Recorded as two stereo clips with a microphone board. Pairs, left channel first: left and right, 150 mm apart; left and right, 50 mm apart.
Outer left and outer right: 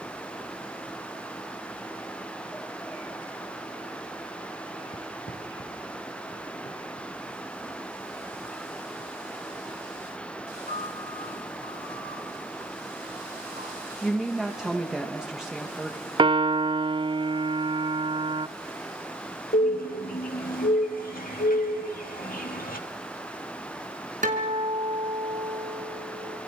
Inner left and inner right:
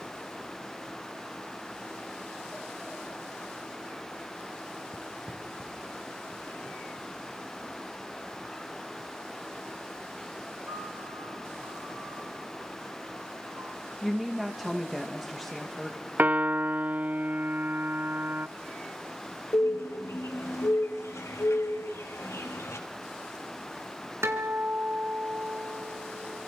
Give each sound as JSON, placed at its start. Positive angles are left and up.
{"t": 4.9, "sound": "footsteps", "side_deg": 60, "distance_m": 6.0}
{"t": 10.7, "sound": "a piano", "side_deg": -70, "distance_m": 8.0}
{"t": 14.0, "sound": "a woman speaking", "side_deg": 0, "distance_m": 2.5}
{"t": 16.2, "sound": "a piano", "side_deg": -35, "distance_m": 0.5}
{"t": 19.5, "sound": "a bird", "side_deg": 70, "distance_m": 2.5}
{"t": 24.2, "sound": "a guitar", "side_deg": -60, "distance_m": 4.5}